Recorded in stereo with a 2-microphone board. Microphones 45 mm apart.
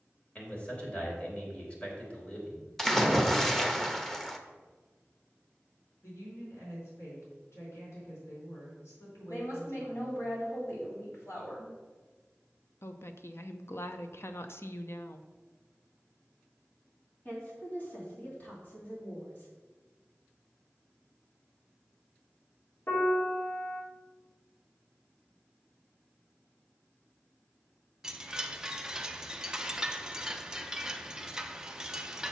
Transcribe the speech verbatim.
And with such a diet, they may be expected to live in The Union and its fate, gigantic as they were, slipped away They from must his make no mind. bread wholly of wheat flour. Oh, Becky, I am glad I cannot see you now. Hence the necessity of toxins and wars.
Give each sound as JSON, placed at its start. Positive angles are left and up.
{"t": 0.3, "sound": "a man speaking", "side_deg": 30, "distance_m": 3.5}
{"t": 2.8, "sound": "a splash", "side_deg": 5, "distance_m": 0.8}
{"t": 6.0, "sound": "a woman speaking", "side_deg": 85, "distance_m": 4.0}
{"t": 9.3, "sound": "a woman speaking", "side_deg": 85, "distance_m": 4.0}
{"t": 12.8, "sound": "a woman speaking", "side_deg": 60, "distance_m": 0.7}
{"t": 17.2, "sound": "a woman speaking", "side_deg": 40, "distance_m": 3.5}
{"t": 22.9, "sound": "a piano", "side_deg": 50, "distance_m": 2.5}
{"t": 28.0, "sound": "a chime", "side_deg": -15, "distance_m": 0.5}